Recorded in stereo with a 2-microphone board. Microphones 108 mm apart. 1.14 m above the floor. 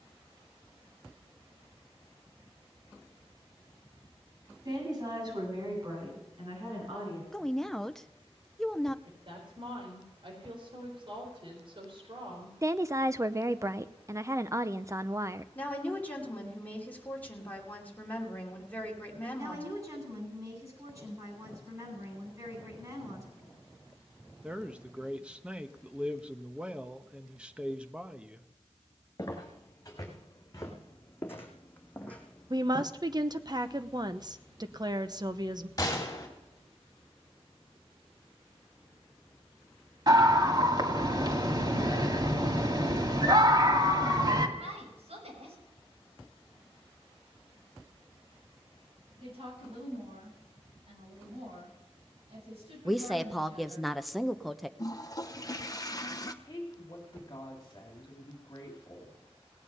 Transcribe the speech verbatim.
Sandy's eyes were very bright, and I had an audience. Going out? You will not. That's mine. I feel so exalted, so strong. Sandy's eyes were very bright, and I had an audience on wire. Now I knew a gentleman who made his fortune by once remembering what very great man wanted. Now I knew a gentleman who made his fortune by once remembering what very great man wanted. There is the great snake that lives in the well, and he stays by you. We must begin to pack at once, declared Sylvia's. We say Paul gives not a single quotation. Take what the gods say and be grateful.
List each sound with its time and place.
4.7 s a woman speaking: 40° right (ahead or behind), 7.5 m; by 7.2 s 45° right (ahead or behind), 10.5 m
7.3 s a woman speaking: 5° left (ahead or behind), 0.5 m
9.1 s a woman speaking: 55° right (ahead or behind), 4.5 m
12.6 s a woman speaking: 30° right (ahead or behind), 0.6 m
15.6 s a woman speaking: 15° left (ahead or behind), 2.5 m
19.4 s a woman speaking: 30° right (ahead or behind), 9.5 m
24.4 s a man speaking: 10° right (ahead or behind), 1.0 m
29.2 s footsteps: 35° left (ahead or behind), 4 m; by 32.9 s centre (ahead or behind), 1.8 m
32.5 s a woman speaking: 40° right (ahead or behind), 0.8 m
35.8 s a gunshot: 35° left (ahead or behind), 3 m
40.1 s a scream: 40° right (ahead or behind), 2.0 m
44.6 s a woman speaking: 75° right (ahead or behind), 6 m
49.2 s a woman speaking: 65° right (ahead or behind), 9 m
52.9 s a woman speaking: centre (ahead or behind), 0.7 m
54.8 s a toilet flushing: 35° left (ahead or behind), 0.8 m
56.4 s a woman speaking: 35° left (ahead or behind), 3 m